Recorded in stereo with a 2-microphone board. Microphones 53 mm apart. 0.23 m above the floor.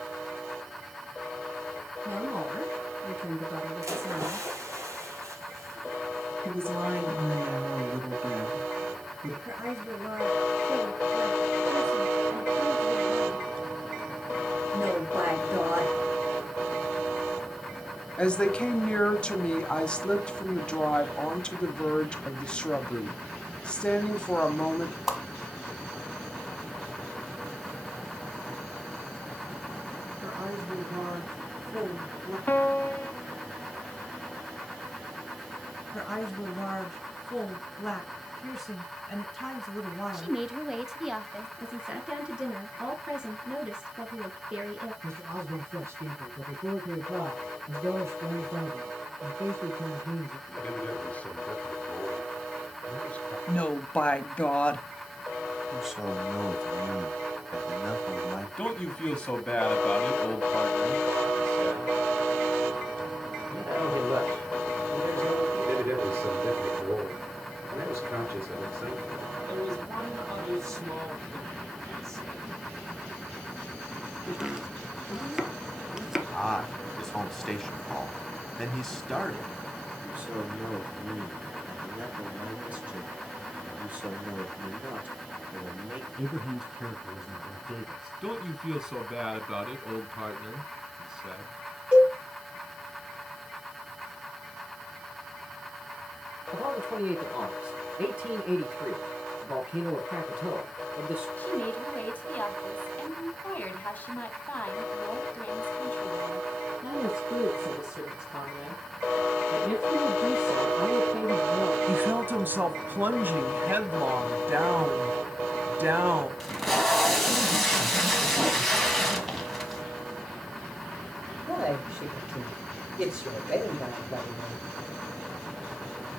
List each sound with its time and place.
2.0 s a woman speaking: 50° right (ahead or behind), 2 m
3.8 s a splash: 80° right, 4.5 m
6.5 s a woman speaking: 45° right (ahead or behind), 2.5 m
9.4 s a woman speaking: 60° right (ahead or behind), 4.5 m
14.7 s a woman speaking: 55° right (ahead or behind), 3 m
18.2 s a woman speaking: 20° left (ahead or behind), 1.2 m
25.1 s a whoosh: 5° right (ahead or behind), 1.5 m
30.2 s a woman speaking: 80° right, 6.5 m
32.5 s a piano: 40° left (ahead or behind), 1.0 m
35.9 s a woman speaking: centre (ahead or behind), 3 m
40.1 s a woman speaking: 10° right (ahead or behind), 1.2 m
41.6 s a woman speaking: 15° right (ahead or behind), 3 m
45.0 s a man speaking: 60° right (ahead or behind), 2.5 m
50.5 s a man speaking: 25° left (ahead or behind), 1.4 m
53.5 s a woman speaking: 25° left (ahead or behind), 1.0 m
55.7 s a man speaking: 5° right (ahead or behind), 1.5 m
58.6 s a man speaking: 15° left (ahead or behind), 1.6 m
63.5 s a man speaking: 75° right (ahead or behind), 5 m
65.5 s a man speaking: 50° right (ahead or behind), 4 m
69.5 s a man speaking: 75° right (ahead or behind), 6.5 m
74.3 s chopping: 10° right (ahead or behind), 1.4 m
76.3 s a man speaking: 5° left (ahead or behind), 1.1 m
80.0 s a man speaking: 30° right (ahead or behind), 5 m
86.2 s a man speaking: 10° right (ahead or behind), 2.0 m
88.2 s a man speaking: 15° right (ahead or behind), 2.5 m
91.9 s a cowbell: 30° right (ahead or behind), 4.5 m
96.5 s a man speaking: 25° right (ahead or behind), 4.5 m
101.4 s a woman speaking: 30° left (ahead or behind), 1.9 m
106.8 s a woman speaking: 15° right (ahead or behind), 4.5 m
111.9 s a woman speaking: 40° right (ahead or behind), 1.2 m
116.4 s tape being pulled: 5° left (ahead or behind), 1.9 m
121.5 s a man speaking: 20° right (ahead or behind), 5.5 m